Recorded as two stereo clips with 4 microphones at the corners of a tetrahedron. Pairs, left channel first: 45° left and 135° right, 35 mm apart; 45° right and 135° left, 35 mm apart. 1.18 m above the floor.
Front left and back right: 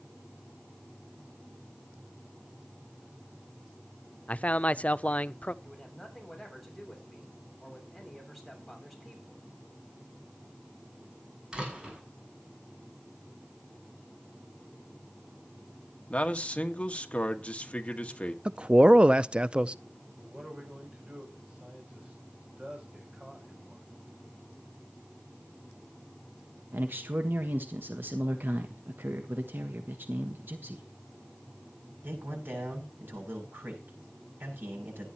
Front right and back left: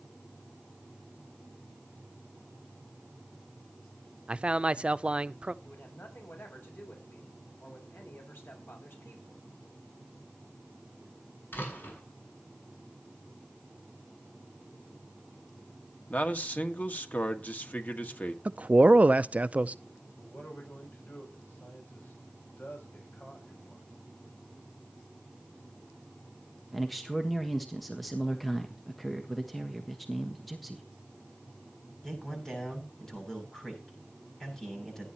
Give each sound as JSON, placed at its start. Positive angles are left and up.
{"t": 4.3, "sound": "a man speaking", "azimuth_deg": 85, "distance_m": 0.6}
{"t": 5.6, "sound": "a man speaking", "azimuth_deg": -40, "distance_m": 7.0}
{"t": 11.5, "sound": "a door slam", "azimuth_deg": -65, "distance_m": 6.5}
{"t": 16.1, "sound": "a man speaking", "azimuth_deg": -5, "distance_m": 1.7}
{"t": 18.4, "sound": "a man speaking", "azimuth_deg": 170, "distance_m": 0.5}
{"t": 20.2, "sound": "a man speaking", "azimuth_deg": -75, "distance_m": 7.5}
{"t": 26.7, "sound": "a man speaking", "azimuth_deg": -135, "distance_m": 1.4}
{"t": 32.0, "sound": "a man speaking", "azimuth_deg": -120, "distance_m": 8.0}